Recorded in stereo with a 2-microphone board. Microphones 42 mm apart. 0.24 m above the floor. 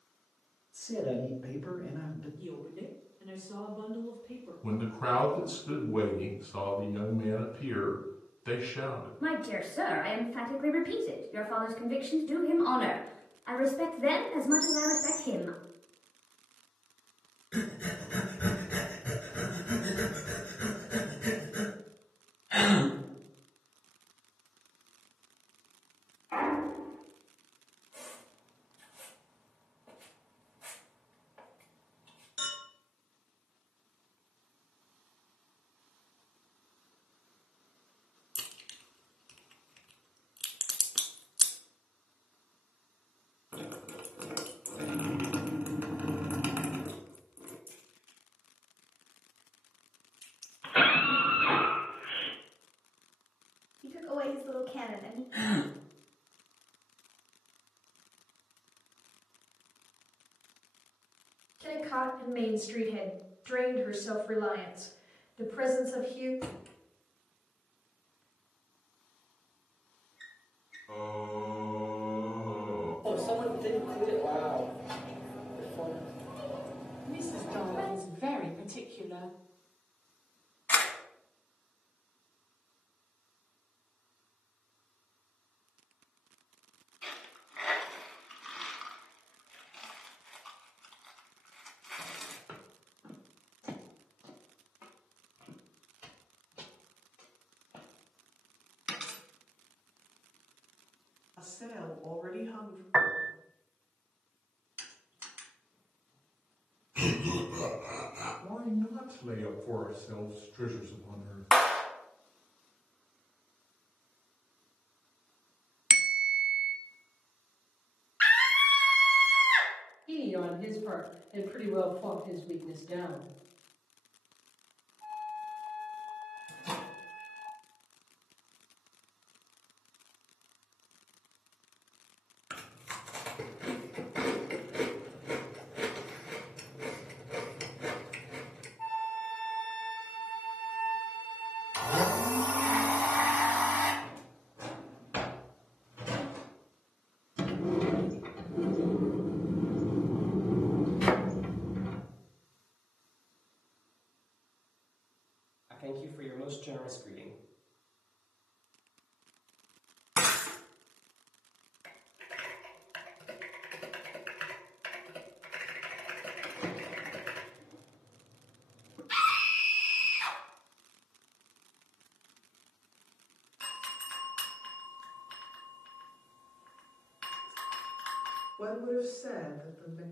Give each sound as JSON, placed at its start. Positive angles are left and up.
{"t": 0.7, "sound": "a man speaking", "side_deg": -20, "distance_m": 2.0}
{"t": 2.4, "sound": "a woman speaking", "side_deg": -40, "distance_m": 2.0}
{"t": 4.6, "sound": "a man speaking", "side_deg": 20, "distance_m": 1.8}
{"t": 9.2, "sound": "a woman speaking", "side_deg": 5, "distance_m": 0.9}
{"t": 14.5, "sound": "a bird", "side_deg": 15, "distance_m": 0.5}
{"t": 17.5, "sound": "breathing", "side_deg": 35, "distance_m": 1.4}
{"t": 22.5, "sound": "a gasp", "side_deg": 20, "distance_m": 0.9}
{"t": 26.3, "sound": "a clunk", "side_deg": -65, "distance_m": 2.0}
{"t": 27.9, "sound": "a squeak", "side_deg": -45, "distance_m": 2.0}
{"t": 32.4, "sound": "a clink", "side_deg": -20, "distance_m": 1.5}
{"t": 38.4, "sound": "a crack", "side_deg": 0, "distance_m": 0.6}
{"t": 43.5, "sound": "dripping", "side_deg": -50, "distance_m": 0.6}
{"t": 47.7, "sound": "a crack", "side_deg": -50, "distance_m": 1.5}
{"t": 50.6, "sound": "a scream", "side_deg": -5, "distance_m": 1.0}
{"t": 53.8, "sound": "a woman speaking", "side_deg": 10, "distance_m": 1.5}
{"t": 55.3, "sound": "a gasp", "side_deg": 85, "distance_m": 0.5}
{"t": 61.6, "sound": "a woman speaking", "side_deg": -25, "distance_m": 2.5}
{"t": 66.4, "sound": "a drawer", "side_deg": 5, "distance_m": 0.8}
{"t": 70.9, "sound": "singing", "side_deg": 15, "distance_m": 0.7}
{"t": 73.0, "sound": "a microwave", "side_deg": 10, "distance_m": 1.0}
{"t": 77.1, "sound": "a woman speaking", "side_deg": -25, "distance_m": 1.1}
{"t": 80.7, "sound": "a camera shutter", "side_deg": 40, "distance_m": 1.0}
{"t": 87.0, "sound": "a dropped coin", "side_deg": 5, "distance_m": 0.6}
{"t": 92.5, "sound": "footsteps", "side_deg": -45, "distance_m": 1.8}
{"t": 98.9, "sound": "a dropped coin", "side_deg": -10, "distance_m": 0.9}
{"t": 101.4, "sound": "a woman speaking", "side_deg": -20, "distance_m": 1.2}
{"t": 102.9, "sound": "a piano", "side_deg": -25, "distance_m": 0.6}
{"t": 104.8, "sound": "crushing", "side_deg": -50, "distance_m": 1.5}
{"t": 107.0, "sound": "laughter", "side_deg": -35, "distance_m": 1.8}
{"t": 108.4, "sound": "a man speaking", "side_deg": -30, "distance_m": 2.0}
{"t": 111.5, "sound": "a clap", "side_deg": 0, "distance_m": 1.5}
{"t": 115.9, "sound": "a bell", "side_deg": -15, "distance_m": 0.5}
{"t": 118.2, "sound": "a scream", "side_deg": 30, "distance_m": 1.3}
{"t": 120.1, "sound": "a woman speaking", "side_deg": -5, "distance_m": 1.4}
{"t": 125.0, "sound": "a flute", "side_deg": -15, "distance_m": 0.8}
{"t": 126.5, "sound": "a microwave", "side_deg": -15, "distance_m": 1.2}
{"t": 132.5, "sound": "chewing", "side_deg": -5, "distance_m": 0.9}
{"t": 138.8, "sound": "a flute", "side_deg": 30, "distance_m": 1.8}
{"t": 141.7, "sound": "a blender", "side_deg": -50, "distance_m": 1.3}
{"t": 144.0, "sound": "a drawer", "side_deg": -65, "distance_m": 1.5}
{"t": 147.4, "sound": "a sliding door", "side_deg": 25, "distance_m": 0.7}
{"t": 151.0, "sound": "a thud", "side_deg": 15, "distance_m": 0.7}
{"t": 155.7, "sound": "a man speaking", "side_deg": -20, "distance_m": 0.9}
{"t": 160.2, "sound": "breaking glass", "side_deg": -50, "distance_m": 0.6}
{"t": 161.8, "sound": "typing on a keyboard", "side_deg": -40, "distance_m": 0.8}
{"t": 166.4, "sound": "a drawer", "side_deg": -55, "distance_m": 0.9}
{"t": 169.1, "sound": "a scream", "side_deg": 0, "distance_m": 1.4}
{"t": 173.6, "sound": "a doorbell", "side_deg": 20, "distance_m": 1.4}
{"t": 178.6, "sound": "a woman speaking", "side_deg": -45, "distance_m": 2.5}